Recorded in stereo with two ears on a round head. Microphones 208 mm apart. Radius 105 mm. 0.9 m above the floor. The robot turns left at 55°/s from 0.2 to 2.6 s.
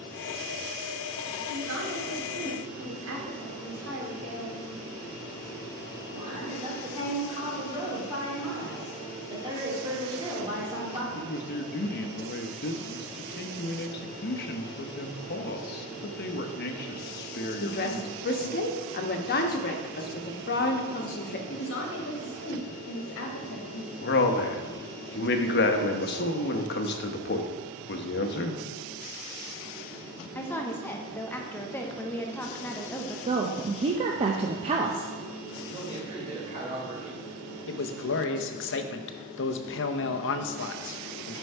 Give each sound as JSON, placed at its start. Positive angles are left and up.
{"t": 1.5, "sound": "a woman speaking", "azimuth_deg": -50, "distance_m": 2.5}
{"t": 6.1, "sound": "a woman speaking", "side_deg": -20, "distance_m": 2.0}
{"t": 11.2, "sound": "a man speaking", "side_deg": 45, "distance_m": 0.8}
{"t": 17.6, "sound": "a woman speaking", "side_deg": 45, "distance_m": 1.0}
{"t": 21.5, "sound": "a woman speaking", "side_deg": 60, "distance_m": 1.2}
{"t": 24.0, "sound": "a man speaking", "side_deg": 50, "distance_m": 0.8}
{"t": 30.4, "sound": "a woman speaking", "side_deg": 10, "distance_m": 0.6}
{"t": 33.3, "sound": "a woman speaking", "side_deg": -25, "distance_m": 0.5}
{"t": 35.6, "sound": "a man speaking", "side_deg": -30, "distance_m": 4.0}
{"t": 37.7, "sound": "a man speaking", "side_deg": 55, "distance_m": 0.7}